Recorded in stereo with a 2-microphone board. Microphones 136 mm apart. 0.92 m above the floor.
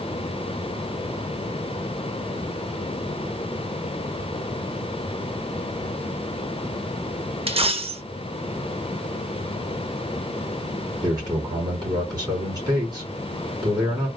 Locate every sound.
7.5 s a dropped coin: 45° right (ahead or behind), 0.7 m
11.0 s a man speaking: 30° right (ahead or behind), 2 m